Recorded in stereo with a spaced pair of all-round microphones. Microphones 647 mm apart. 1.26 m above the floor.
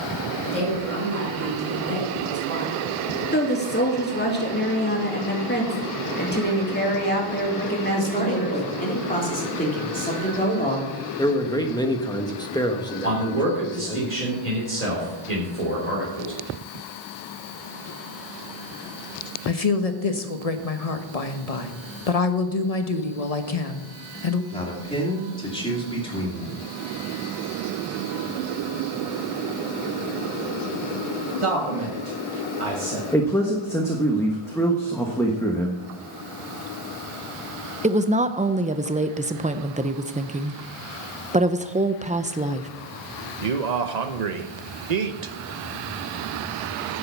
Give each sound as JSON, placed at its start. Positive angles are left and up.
{"t": 0.4, "sound": "a woman speaking", "side_deg": -25, "distance_m": 6.0}
{"t": 3.3, "sound": "a woman speaking", "side_deg": 15, "distance_m": 2.5}
{"t": 8.0, "sound": "a man speaking", "side_deg": 10, "distance_m": 3.0}
{"t": 11.2, "sound": "a man speaking", "side_deg": 5, "distance_m": 1.2}
{"t": 13.0, "sound": "a man speaking", "side_deg": -75, "distance_m": 3.5}
{"t": 19.5, "sound": "a woman speaking", "side_deg": 65, "distance_m": 1.2}
{"t": 24.5, "sound": "a man speaking", "side_deg": 10, "distance_m": 2.5}
{"t": 31.4, "sound": "a man speaking", "side_deg": -50, "distance_m": 1.8}
{"t": 33.1, "sound": "a man speaking", "side_deg": 5, "distance_m": 1.2}
{"t": 37.8, "sound": "a woman speaking", "side_deg": -10, "distance_m": 0.6}
{"t": 43.4, "sound": "a man speaking", "side_deg": -85, "distance_m": 1.1}